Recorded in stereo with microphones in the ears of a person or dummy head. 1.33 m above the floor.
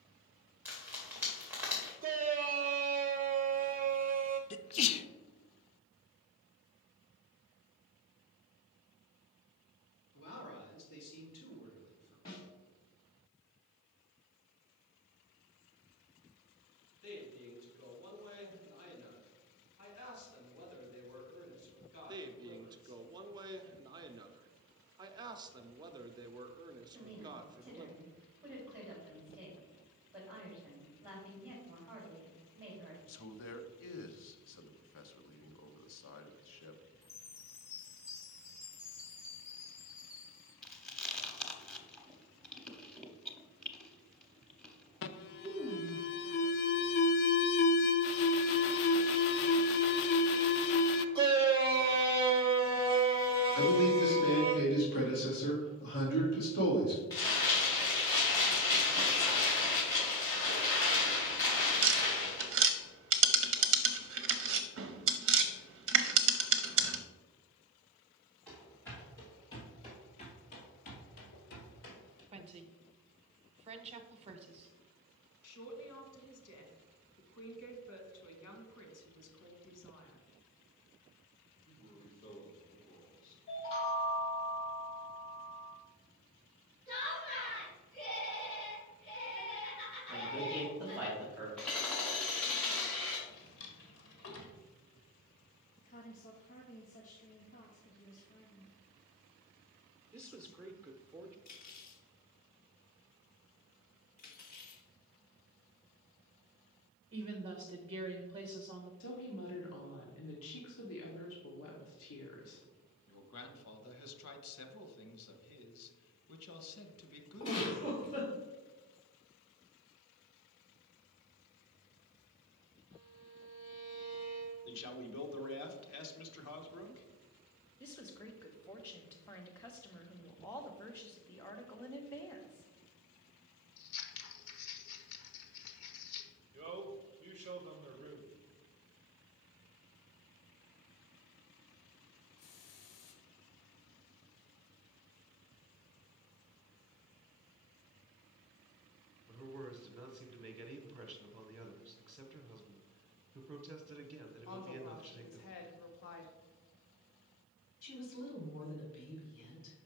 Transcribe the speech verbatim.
Asked them whether they were earnest with God for deliverance. Would have cleared up the mistake, but Ireton, laughing yet more heartily, made her. So there is, said the professor, leaning over the side of the ship. I believe this man paid his predecessor a hundred pistoles. Twenty. French apple fritters. Shortly after his death, the Queen gave birth to a young prince who was called Desire. The fight with her. He caught himself harboring such strange thoughts that he was frightened. This was great good fortune. Even thus did Gerion place us on the... So he muttered on, and the cheeks of the others were wet with tears. Your grandfather has tried several things of his, which are said to be good. Then shall we build the raft? Asked Mister Hosbrook. This was great good fortune to find a customer who knew all the virtues of the article in advance. Go, you show them the route. But her words did not seem to make any impression upon the others, except her husband, who protested again that it would be enough to take them. Head replied, she was little more than a baby yet.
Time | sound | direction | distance
0.7 | frying | 20° right (ahead or behind) | 1.9 m
2.0 | a shout | 45° right (ahead or behind) | 0.8 m
4.5 | a sneeze | 35° left (ahead or behind) | 0.6 m
10.1 | a man speaking | 45° left (ahead or behind) | 2.5 m
12.2 | a snare drum | 20° left (ahead or behind) | 2.5 m
17.0 | a man speaking | 70° left (ahead or behind) | 3.5 m
22.1 | a man speaking | 25° right (ahead or behind) | 0.6 m
26.9 | a woman speaking | 15° right (ahead or behind) | 3 m
33.1 | a man speaking | 65° left (ahead or behind) | 0.8 m
37.0 | a chime | 35° right (ahead or behind) | 1.4 m
40.6 | chewing | centre (ahead or behind) | 0.8 m
45.0 | an alarm | 60° left (ahead or behind) | 0.5 m
51.1 | a shout | 30° right (ahead or behind) | 1.2 m
53.5 | a man speaking | 45° left (ahead or behind) | 2 m
57.1 | crumpling | 15° left (ahead or behind) | 3.5 m
61.8 | tapping | 75° right (ahead or behind) | 0.7 m
68.5 | running footsteps | centre (ahead or behind) | 2.5 m
72.3 | a woman speaking | 35° right (ahead or behind) | 0.8 m
75.4 | a man speaking | 80° left | 2 m
81.7 | a man speaking | 25° left (ahead or behind) | 1.8 m
83.5 | a chime | 20° left (ahead or behind) | 2.5 m
86.9 | laughter | 25° left (ahead or behind) | 3 m
90.1 | a man speaking | 20° right (ahead or behind) | 3 m
91.6 | hammering | centre (ahead or behind) | 1.7 m
93.3 | a drawer | 70° left (ahead or behind) | 1.8 m
95.8 | a woman speaking | 40° left (ahead or behind) | 0.8 m
100.1 | a woman speaking | 20° right (ahead or behind) | 0.6 m
101.5 | cutlery clinking | 35° left (ahead or behind) | 1.8 m
107.1 | a woman speaking | 35° right (ahead or behind) | 1.0 m
109.0 | a woman speaking | 65° left (ahead or behind) | 1.0 m
113.1 | a man speaking | 80° left | 1.2 m
117.4 | a giggle | 25° left (ahead or behind) | 2.5 m
122.9 | a violin | 75° left (ahead or behind) | 2.5 m
124.7 | a man speaking | 80° left | 1.1 m
127.8 | a woman speaking | 10° left (ahead or behind) | 1.0 m
133.8 | scissors | 85° left | 1.0 m
136.5 | a man speaking | 40° right (ahead or behind) | 1.0 m
142.4 | a hiss | 60° left (ahead or behind) | 1.8 m
149.3 | a man speaking | 35° right (ahead or behind) | 0.8 m
154.5 | a woman speaking | 65° left (ahead or behind) | 0.8 m
157.8 | a woman speaking | 70° left (ahead or behind) | 3.5 m